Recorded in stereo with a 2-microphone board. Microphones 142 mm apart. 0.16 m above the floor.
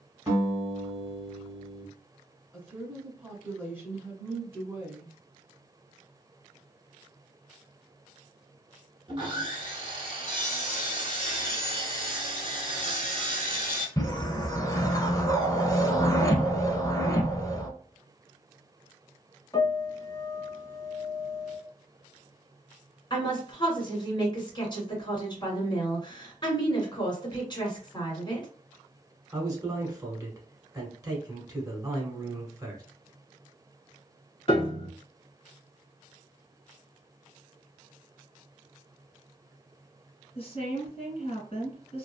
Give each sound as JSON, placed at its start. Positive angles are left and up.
{"t": 0.3, "sound": "a guitar", "side_deg": -25, "distance_m": 1.5}
{"t": 2.5, "sound": "a woman speaking", "side_deg": -15, "distance_m": 1.1}
{"t": 9.1, "sound": "sawing", "side_deg": -40, "distance_m": 0.8}
{"t": 14.0, "sound": "a whoosh", "side_deg": 25, "distance_m": 0.6}
{"t": 19.5, "sound": "a piano", "side_deg": 25, "distance_m": 1.0}
{"t": 23.1, "sound": "a woman speaking", "side_deg": 35, "distance_m": 1.7}
{"t": 29.3, "sound": "a man speaking", "side_deg": -25, "distance_m": 1.1}
{"t": 34.5, "sound": "a piano", "side_deg": 40, "distance_m": 0.5}
{"t": 40.4, "sound": "a woman speaking", "side_deg": 45, "distance_m": 1.9}